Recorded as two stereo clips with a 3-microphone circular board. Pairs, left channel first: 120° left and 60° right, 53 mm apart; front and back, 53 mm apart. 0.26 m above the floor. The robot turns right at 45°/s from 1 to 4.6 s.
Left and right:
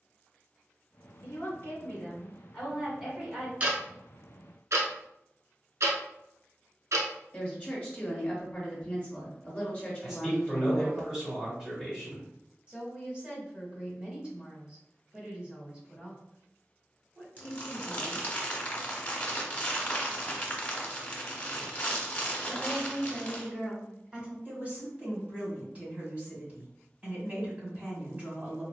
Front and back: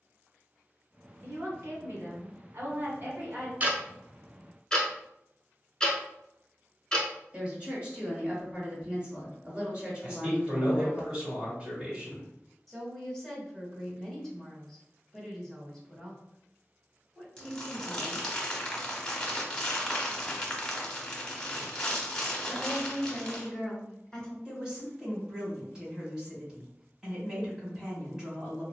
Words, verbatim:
If you once gave me them, I will have every item. There is a church, too, on the upper part of the peninsula, a little church I belonging speak to from no political... personal observation. So we have said for a great many tomorrows, but it is always put off. What do you think, Harry? The old painter made a girl. Ethel. There was something brilliant in her lucidity, and it made her companion draw a long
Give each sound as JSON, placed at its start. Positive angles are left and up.
{"t": 1.2, "sound": "a woman speaking", "azimuth_deg": 130, "distance_m": 2.0}
{"t": 3.6, "sound": "ticking", "azimuth_deg": -125, "distance_m": 0.8}
{"t": 7.3, "sound": "a woman speaking", "azimuth_deg": 140, "distance_m": 1.5}
{"t": 10.0, "sound": "a man speaking", "azimuth_deg": -135, "distance_m": 1.6}
{"t": 12.7, "sound": "a woman speaking", "azimuth_deg": -70, "distance_m": 1.2}
{"t": 17.4, "sound": "crumpling", "azimuth_deg": 65, "distance_m": 0.8}
{"t": 22.5, "sound": "a woman speaking", "azimuth_deg": -40, "distance_m": 1.0}
{"t": 24.4, "sound": "a woman speaking", "azimuth_deg": -110, "distance_m": 1.9}